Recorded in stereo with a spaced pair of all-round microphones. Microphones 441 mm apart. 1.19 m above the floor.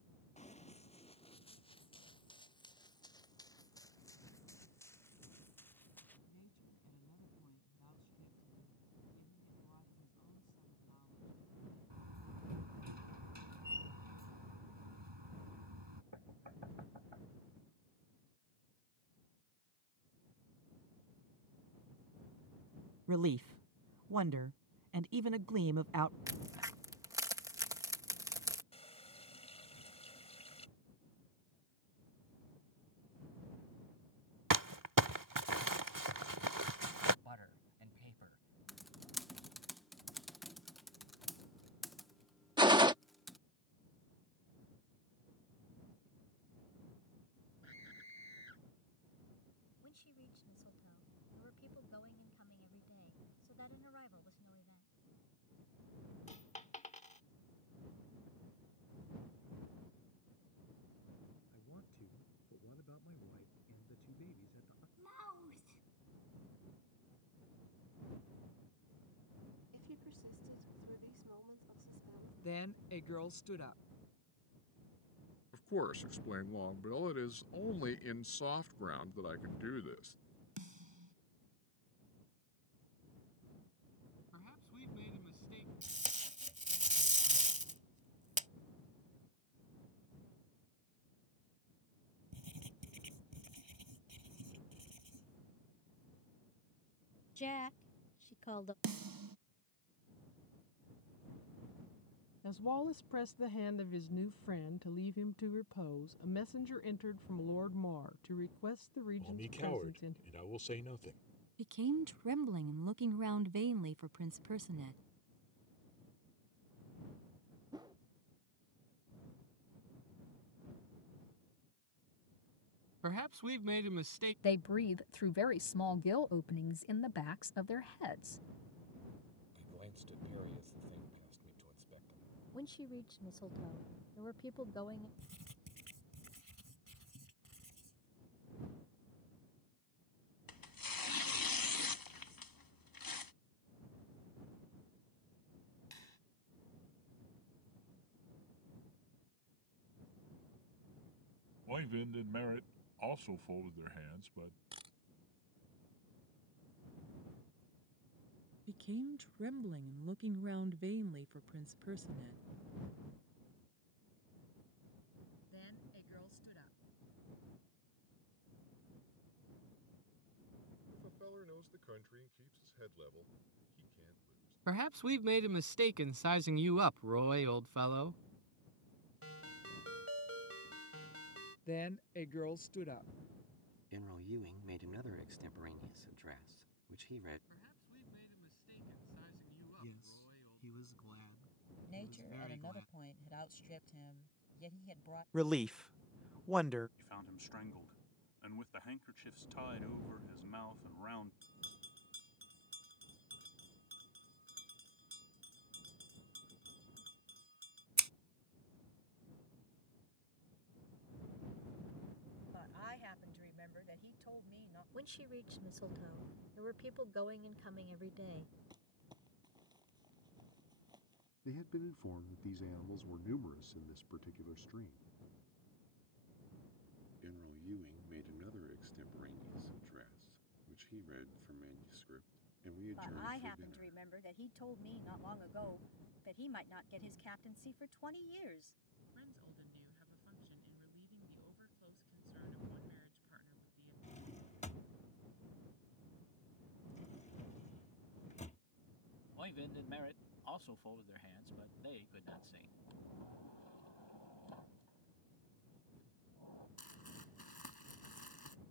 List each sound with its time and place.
0.4 s running footsteps: 15° left (ahead or behind); by 6.2 s 5° left (ahead or behind)
6.3 s a woman speaking: 55° left (ahead or behind)
11.9 s a door slam: 70° right (ahead or behind)
16.1 s knocking: 75° right (ahead or behind)
23.1 s a man speaking: 45° right (ahead or behind)
26.3 s a crack: 5° right (ahead or behind)
28.7 s a running tap: 15° left (ahead or behind)
34.5 s crumpling: 45° right (ahead or behind)
37.2 s a man speaking: 70° right (ahead or behind)
38.7 s typing on a keyboard: centre (ahead or behind)
42.6 s a gunshot: 10° right (ahead or behind)
47.6 s a scream: 85° right
49.8 s a woman speaking: 35° left (ahead or behind)
56.3 s a dropped coin: 15° left (ahead or behind)
61.5 s a man speaking: 40° left (ahead or behind)
65.0 s a child speaking: 45° right (ahead or behind)
69.7 s a woman speaking: 55° right (ahead or behind)
72.4 s a woman speaking: 40° left (ahead or behind)
75.5 s a man speaking: 30° left (ahead or behind)
80.6 s a snare drum: 75° right (ahead or behind)
84.3 s a man speaking: 40° left (ahead or behind)
85.8 s tape being pulled: 15° right (ahead or behind)
92.3 s writing: 85° right
97.4 s a woman speaking: 15° left (ahead or behind)
98.8 s a snare drum: 50° right (ahead or behind)
102.4 s a woman speaking: 55° left (ahead or behind)
109.2 s a man speaking: 15° left (ahead or behind)
111.6 s a woman speaking: 45° right (ahead or behind)
117.7 s a whoosh: 10° right (ahead or behind)
123.0 s a man speaking: 45° right (ahead or behind)
124.4 s a woman speaking: 65° left (ahead or behind)
129.6 s a man speaking: 15° right (ahead or behind)
132.5 s a woman speaking: 10° left (ahead or behind)
135.2 s writing: 45° right (ahead or behind)
140.5 s tearing paper: 50° left (ahead or behind)
145.9 s a finger snap: 80° left
151.7 s a man speaking: 75° right (ahead or behind)
154.7 s a camera shutter: 10° right (ahead or behind)
158.7 s a woman speaking: 30° right (ahead or behind)
165.5 s a woman speaking: 70° left (ahead or behind)
170.9 s a man speaking: 30° right (ahead or behind)
174.7 s a man speaking: 45° right (ahead or behind)
179.2 s a ringtone: 30° right (ahead or behind)
181.7 s a woman speaking: 20° left (ahead or behind)
183.9 s a man speaking: 60° right (ahead or behind)
187.5 s a man speaking: 60° left (ahead or behind)
189.8 s a man speaking: 50° left (ahead or behind)
191.9 s a woman speaking: 20° left (ahead or behind)
195.3 s a man speaking: centre (ahead or behind)
197.0 s a man speaking: 80° left
201.4 s a bell: 80° right
208.0 s scissors: 40° right (ahead or behind)
212.5 s a woman speaking: 75° right (ahead or behind)
214.9 s a woman speaking: 30° right (ahead or behind)
218.7 s crumpling: 10° right (ahead or behind)
221.4 s a man speaking: 45° left (ahead or behind)
227.2 s a man speaking: 30° right (ahead or behind)
233.0 s a woman speaking: 75° left (ahead or behind)
239.2 s a woman speaking: 85° right
244.0 s a drawer: 15° left (ahead or behind)
249.4 s a man speaking: 70° left (ahead or behind)
252.3 s a sliding door: 70° left (ahead or behind)
256.8 s crumpling: 55° left (ahead or behind)